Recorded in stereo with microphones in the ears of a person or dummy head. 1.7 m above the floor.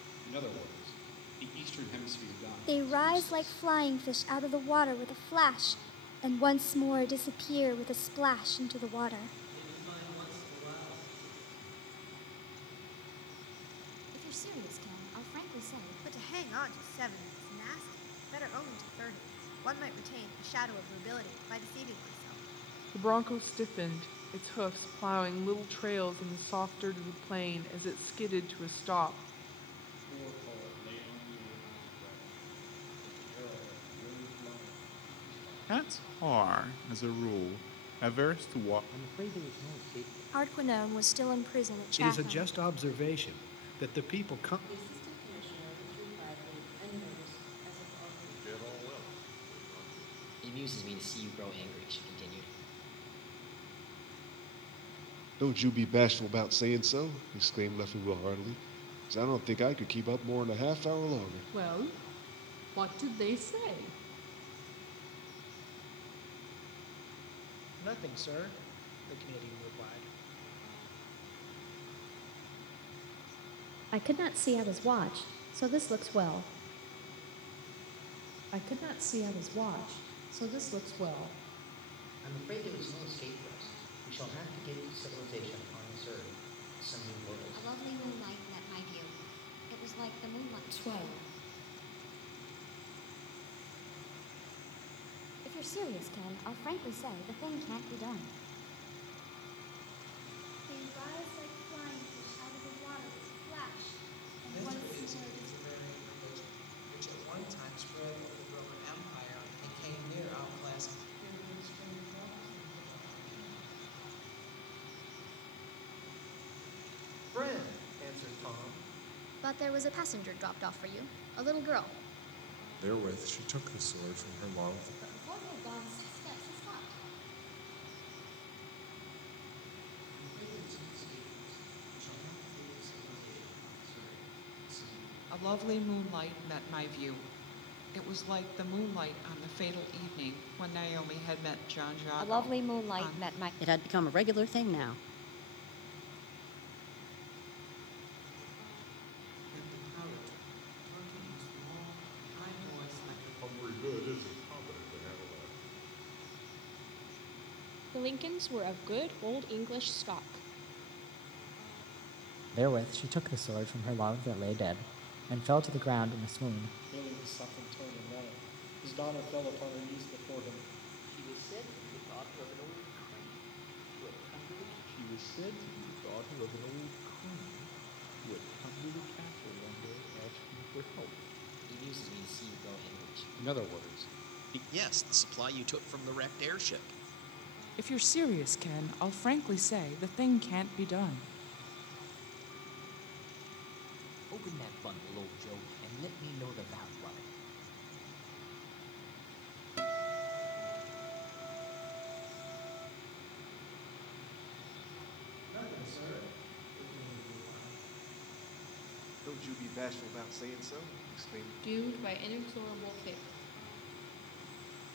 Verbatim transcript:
In other words, the Eastern Hemisphere dies. They rise like flying fish out of the water with a flash, and once more disappear with a splash into the water. If you're serious, Ken, I'll frankly say, but to hang on to seventy is nasty. Better only to thirty. One might retain a shadow of mobility by deceiving myself. The Bronco stiffened, its hoofs plowing little trails in the soft dirt of the plain as it skidded to a stop. Cats are, as a rule, averse to walk. I'm afraid there was no escape. Hardquanonne was still in prison at Chatham. It is a just observation that the people come. The assistant commissioner withdrew quietly, unnoticed, as if all get all well. It amuses me to see you grow angry, she continued. Don't you be bashful about saying so, exclaimed Lefferville heartily, because I don't think I could keep up more than a half hour longer. Well, what did they say? Nothing, sir, the Canadian replied. I could not see out his watch, so this looks well. I could not see out his watch, so this looks well. I'm afraid there is no escape for us. We shall have to get to civilization on this earth, some new world. A lovely moonlight met my view. It was like the moonlight. Twelve. If you're serious, Ken, I'll frankly say the thing can't be done. They rise like flying fish out of the water with a flash, and once more. This is a literary religion, which at one time spread over the Roman Empire and came near outclassing. Friend, answered Tom. But there was a passenger dropped off for you, a little girl. Therewith, she took the sword from her long. A lovely moonlight met my view. It was like the moonlight on the fatal evening when Naomi had met John Jago. A lovely moonlight on... met my... It had become a regular thing now. The Lincolns were of good old English stock. Therewith, she took the sword from her love that lay dead, and fell to the ground in a swoon. Billy was suffering terrible manner. His daughter fell upon her knees before him. She was said to be the daughter of an old crane. Who had come to the She was said to be the daughter of an old crane who had come to the castle one day asking for help. It amuses me to see you go English. In other words, yes, the supply you took from the wrecked airship. If you're serious, Ken, I'll frankly say the thing can't be done. Open that bundle, old Joe, and let me know the value of it. Nothing, sir. Don't you be bashful about saying so, exclaimed. Doomed by inexorable fate.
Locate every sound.
0.2 s a man speaking: 45° left (ahead or behind), 3.5 m
2.7 s a woman speaking: 25° left (ahead or behind), 0.6 m
9.5 s a man speaking: 75° right (ahead or behind), 8.5 m
14.1 s a woman speaking: 65° right (ahead or behind), 2.5 m
16.1 s a woman speaking: 60° left (ahead or behind), 1.3 m
22.9 s a woman speaking: 5° left (ahead or behind), 0.6 m
29.9 s a man speaking: 35° left (ahead or behind), 3.5 m
35.7 s a man speaking: 45° left (ahead or behind), 0.6 m
38.9 s a man speaking: 10° left (ahead or behind), 1.6 m
40.3 s a woman speaking: 65° left (ahead or behind), 0.7 m
42.0 s a man speaking: 40° left (ahead or behind), 1.1 m
44.7 s a woman speaking: 35° right (ahead or behind), 5 m
48.2 s a man speaking: 15° left (ahead or behind), 2.5 m
50.4 s a man speaking: 5° left (ahead or behind), 2.5 m
55.4 s a man speaking: 35° right (ahead or behind), 0.8 m
61.5 s a woman speaking: 55° right (ahead or behind), 1.0 m
67.8 s a man speaking: 60° left (ahead or behind), 1.8 m
73.9 s a woman speaking: 40° right (ahead or behind), 0.8 m
78.5 s a woman speaking: 45° right (ahead or behind), 1.7 m
82.2 s a man speaking: 5° left (ahead or behind), 7 m
87.5 s a woman speaking: 80° left, 3 m
90.7 s a woman speaking: 35° left (ahead or behind), 2.5 m
95.5 s a woman speaking: 15° left (ahead or behind), 2 m
100.7 s a woman speaking: 10° left (ahead or behind), 5.5 m
104.5 s a woman speaking: 85° left, 7 m
111.2 s a woman speaking: 50° right (ahead or behind), 7 m
117.3 s a man speaking: 10° right (ahead or behind), 5 m
119.4 s a woman speaking: 55° right (ahead or behind), 1.1 m
122.8 s a man speaking: 60° right (ahead or behind), 1.9 m
125.0 s a woman speaking: 20° right (ahead or behind), 3.5 m
130.1 s a man speaking: 75° right (ahead or behind), 9 m
135.3 s a woman speaking: 75° left (ahead or behind), 2.5 m
142.2 s a woman speaking: 5° left (ahead or behind), 1.0 m
143.6 s a woman speaking: 70° left (ahead or behind), 0.5 m
149.5 s a man speaking: 55° right (ahead or behind), 5 m
153.4 s a man speaking: 15° right (ahead or behind), 6 m
157.9 s a woman speaking: 30° right (ahead or behind), 0.9 m
162.5 s a man speaking: 20° right (ahead or behind), 0.6 m
166.9 s a man speaking: 25° left (ahead or behind), 3.5 m
171.1 s a man speaking: 10° left (ahead or behind), 4 m
174.9 s a man speaking: 50° left (ahead or behind), 1.3 m
181.7 s a man speaking: 25° left (ahead or behind), 2.5 m
183.4 s a man speaking: 20° left (ahead or behind), 1.1 m
184.7 s a man speaking: 85° right, 0.8 m
187.8 s a woman speaking: 55° left (ahead or behind), 0.7 m
194.3 s a man speaking: 15° left (ahead or behind), 1.9 m
199.8 s a guitar: 10° right (ahead or behind), 0.7 m
205.5 s a man speaking: 65° right (ahead or behind), 5 m
209.2 s a man speaking: centre (ahead or behind), 2.5 m
211.6 s a woman speaking: 50° left (ahead or behind), 2.5 m